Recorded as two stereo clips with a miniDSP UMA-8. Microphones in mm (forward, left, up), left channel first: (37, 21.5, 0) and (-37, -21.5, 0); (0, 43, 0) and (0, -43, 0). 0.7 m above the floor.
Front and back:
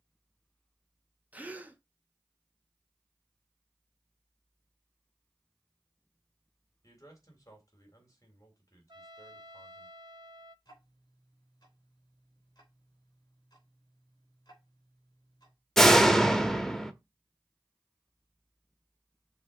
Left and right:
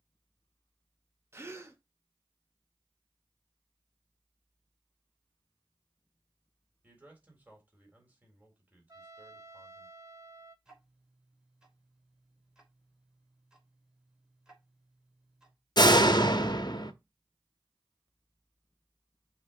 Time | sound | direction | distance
1.3 | a gasp | 100° right | 1.0 m
6.8 | a man speaking | 20° right | 3.5 m
8.9 | a trumpet | 130° right | 0.9 m
10.7 | ticking | 10° right | 3 m
15.8 | a door slam | 115° left | 0.8 m